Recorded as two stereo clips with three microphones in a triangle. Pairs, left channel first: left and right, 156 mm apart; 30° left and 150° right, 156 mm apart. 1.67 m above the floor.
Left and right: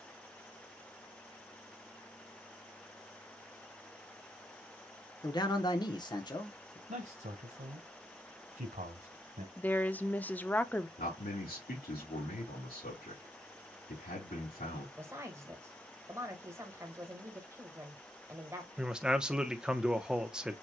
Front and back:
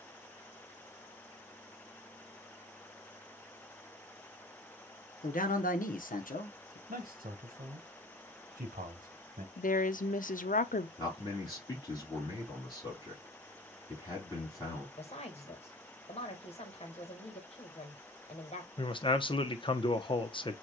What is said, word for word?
Go down on thy knees, Sancho. Nice self-assured. She paused. Yeah. There is Missus Rocker. Not many speeches were made on the subject. It had been found. Besides this, the monarchy sometimes was in need of children, and in that... We must absolutely come to a halt, said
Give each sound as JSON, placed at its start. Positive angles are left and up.
{"t": 5.2, "sound": "a man speaking", "azimuth_deg": 35, "distance_m": 1.0}
{"t": 6.9, "sound": "a man speaking", "azimuth_deg": -115, "distance_m": 1.3}
{"t": 9.6, "sound": "a woman speaking", "azimuth_deg": 15, "distance_m": 0.6}
{"t": 11.0, "sound": "a man speaking", "azimuth_deg": 90, "distance_m": 3.5}
{"t": 14.9, "sound": "a woman speaking", "azimuth_deg": -15, "distance_m": 1.9}
{"t": 18.8, "sound": "a man speaking", "azimuth_deg": -5, "distance_m": 0.8}